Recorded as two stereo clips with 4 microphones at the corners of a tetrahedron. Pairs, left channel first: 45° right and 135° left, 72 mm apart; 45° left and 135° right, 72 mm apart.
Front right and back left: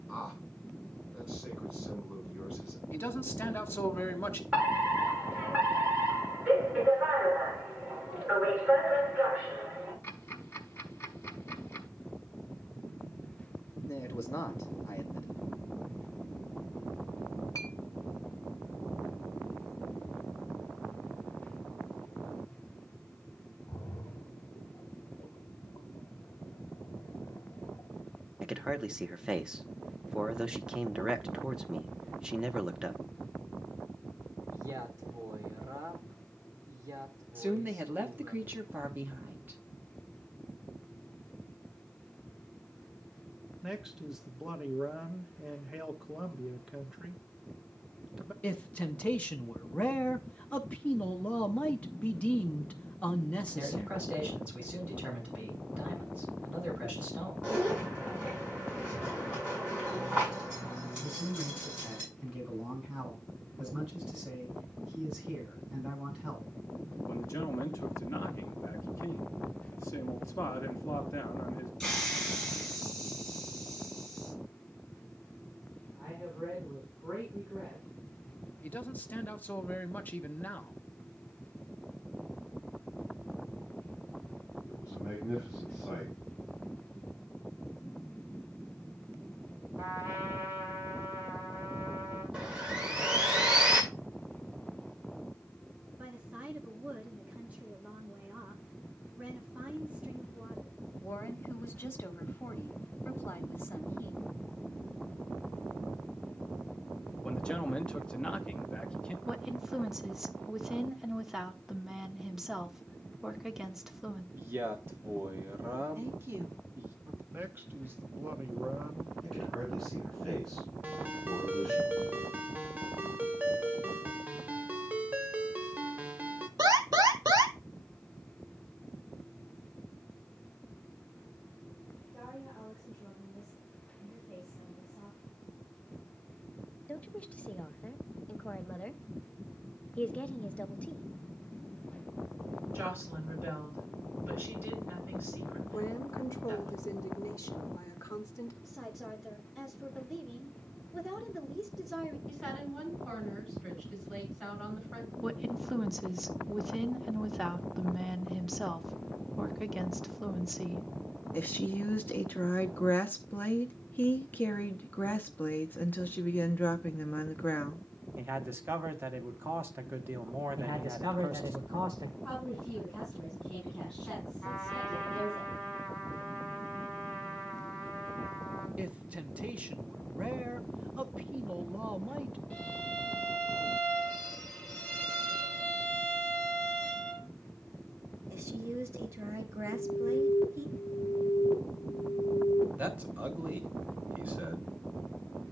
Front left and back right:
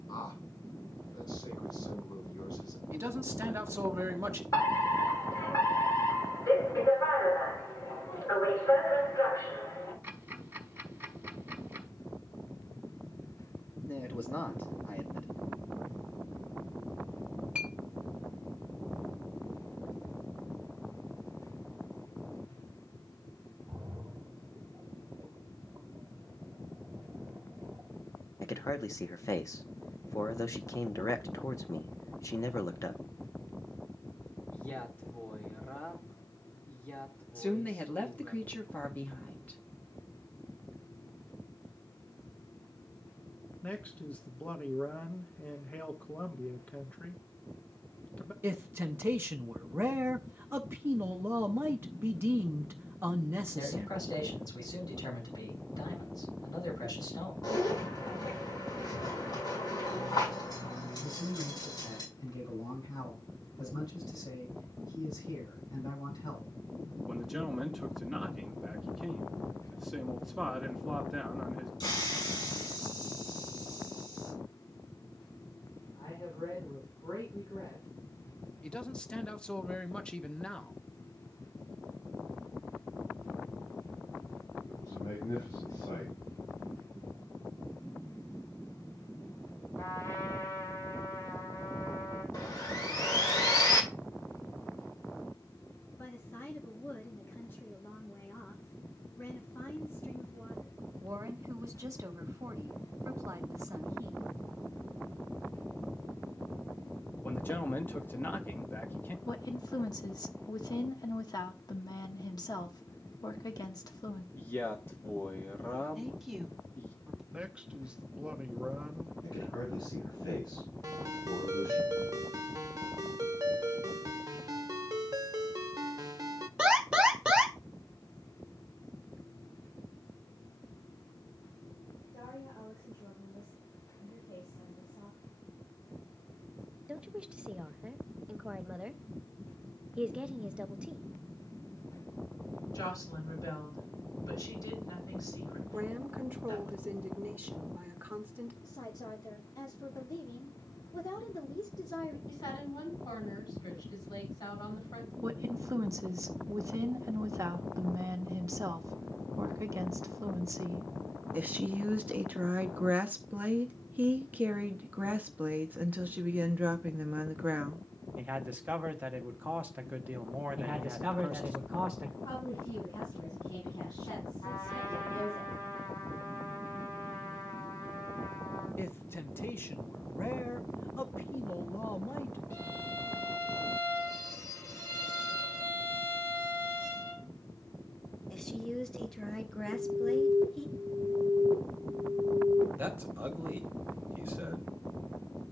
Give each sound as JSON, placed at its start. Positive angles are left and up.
{"t": 0.1, "sound": "a man speaking", "azimuth_deg": 50, "distance_m": 5.5}
{"t": 2.9, "sound": "a man speaking", "azimuth_deg": -95, "distance_m": 1.2}
{"t": 4.5, "sound": "a fire alarm", "azimuth_deg": 65, "distance_m": 3.0}
{"t": 10.0, "sound": "ticking", "azimuth_deg": -85, "distance_m": 0.8}
{"t": 13.9, "sound": "a man speaking", "azimuth_deg": -5, "distance_m": 1.4}
{"t": 17.6, "sound": "a clink", "azimuth_deg": -65, "distance_m": 0.9}
{"t": 23.7, "sound": "a splash", "azimuth_deg": -80, "distance_m": 1.0}
{"t": 28.4, "sound": "a man speaking", "azimuth_deg": 60, "distance_m": 0.7}
{"t": 34.5, "sound": "a man speaking", "azimuth_deg": 110, "distance_m": 1.7}
{"t": 37.4, "sound": "a woman speaking", "azimuth_deg": 100, "distance_m": 1.1}
{"t": 43.6, "sound": "a man speaking", "azimuth_deg": 65, "distance_m": 0.8}
{"t": 48.4, "sound": "a man speaking", "azimuth_deg": -105, "distance_m": 0.6}
{"t": 53.5, "sound": "a man speaking", "azimuth_deg": 60, "distance_m": 6.5}
{"t": 57.4, "sound": "a zipper", "azimuth_deg": 55, "distance_m": 6.5}
{"t": 61.0, "sound": "a man speaking", "azimuth_deg": 55, "distance_m": 5.0}
{"t": 67.1, "sound": "a man speaking", "azimuth_deg": -55, "distance_m": 0.8}
{"t": 71.8, "sound": "a hiss", "azimuth_deg": 45, "distance_m": 5.0}
{"t": 75.9, "sound": "a man speaking", "azimuth_deg": 55, "distance_m": 5.5}
{"t": 78.6, "sound": "a man speaking", "azimuth_deg": -15, "distance_m": 0.7}
{"t": 84.7, "sound": "a man speaking", "azimuth_deg": 55, "distance_m": 3.5}
{"t": 89.8, "sound": "a trumpet", "azimuth_deg": 80, "distance_m": 4.5}
{"t": 92.3, "sound": "sawing", "azimuth_deg": 60, "distance_m": 1.9}
{"t": 96.0, "sound": "a woman speaking", "azimuth_deg": 80, "distance_m": 1.2}
{"t": 101.0, "sound": "a woman speaking", "azimuth_deg": -95, "distance_m": 1.1}
{"t": 107.2, "sound": "a man speaking", "azimuth_deg": 20, "distance_m": 0.9}
{"t": 109.3, "sound": "a woman speaking", "azimuth_deg": 50, "distance_m": 1.1}
{"t": 114.3, "sound": "a man speaking", "azimuth_deg": 95, "distance_m": 1.3}
{"t": 116.0, "sound": "a woman speaking", "azimuth_deg": 145, "distance_m": 1.3}
{"t": 117.3, "sound": "a man speaking", "azimuth_deg": 160, "distance_m": 0.8}
{"t": 119.2, "sound": "a man speaking", "azimuth_deg": 40, "distance_m": 6.5}
{"t": 120.8, "sound": "a ringtone", "azimuth_deg": -160, "distance_m": 0.7}
{"t": 126.6, "sound": "an alarm", "azimuth_deg": 150, "distance_m": 1.4}
{"t": 132.1, "sound": "a woman speaking", "azimuth_deg": 35, "distance_m": 4.5}
{"t": 136.9, "sound": "a woman speaking", "azimuth_deg": -85, "distance_m": 0.5}
{"t": 142.7, "sound": "a woman speaking", "azimuth_deg": 70, "distance_m": 5.5}
{"t": 145.7, "sound": "a woman speaking", "azimuth_deg": -80, "distance_m": 1.0}
{"t": 148.6, "sound": "a woman speaking", "azimuth_deg": 45, "distance_m": 2.0}
{"t": 152.3, "sound": "a woman speaking", "azimuth_deg": 50, "distance_m": 5.5}
{"t": 155.2, "sound": "a woman speaking", "azimuth_deg": -140, "distance_m": 0.8}
{"t": 161.3, "sound": "a woman speaking", "azimuth_deg": -85, "distance_m": 0.7}
{"t": 168.2, "sound": "a man speaking", "azimuth_deg": 170, "distance_m": 0.9}
{"t": 170.6, "sound": "a man speaking", "azimuth_deg": 145, "distance_m": 1.9}
{"t": 172.2, "sound": "a woman speaking", "azimuth_deg": 40, "distance_m": 4.5}
{"t": 174.4, "sound": "a trumpet", "azimuth_deg": 40, "distance_m": 4.5}
{"t": 178.8, "sound": "a man speaking", "azimuth_deg": 80, "distance_m": 0.6}
{"t": 182.5, "sound": "a violin", "azimuth_deg": 25, "distance_m": 1.2}
{"t": 188.3, "sound": "a woman speaking", "azimuth_deg": 125, "distance_m": 1.1}
{"t": 189.7, "sound": "an alarm", "azimuth_deg": 45, "distance_m": 3.0}
{"t": 192.8, "sound": "a man speaking", "azimuth_deg": -175, "distance_m": 1.4}